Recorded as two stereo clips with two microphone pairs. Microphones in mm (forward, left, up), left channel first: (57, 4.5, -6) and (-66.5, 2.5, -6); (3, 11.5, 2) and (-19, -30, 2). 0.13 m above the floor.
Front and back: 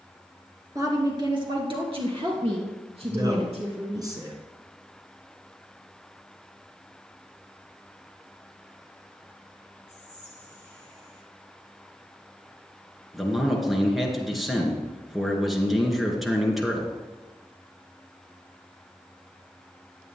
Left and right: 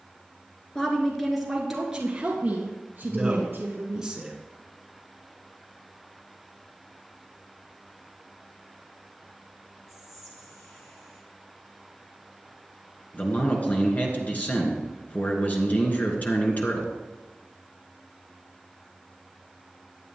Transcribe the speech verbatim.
Bobby McGinnis, why don't you help me? She demanded no, tearfully. He said. The monoplane had to descend, for it was in danger of turning turtle.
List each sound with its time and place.
0.8 s a woman speaking: 130° left, 2.5 m; by 4.0 s 150° right, 4 m
3.0 s a man speaking: straight behind, 1.5 m
9.9 s whispering: 70° left, 3 m
13.1 s a man speaking: 90° left, 2 m